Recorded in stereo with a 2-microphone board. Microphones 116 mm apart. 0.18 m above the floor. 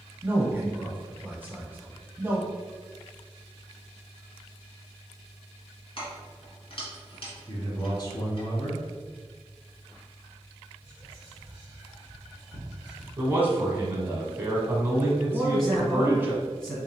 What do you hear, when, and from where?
0.2 s a man speaking: 15° right (ahead or behind), 1.1 m
6.0 s keys jangling: 50° left (ahead or behind), 1.5 m
7.5 s a man speaking: 35° left (ahead or behind), 1.2 m
10.8 s whispering: 10° right (ahead or behind), 1.4 m
13.2 s a man speaking: 20° right (ahead or behind), 1.0 m
15.3 s a man speaking: 5° left (ahead or behind), 1.3 m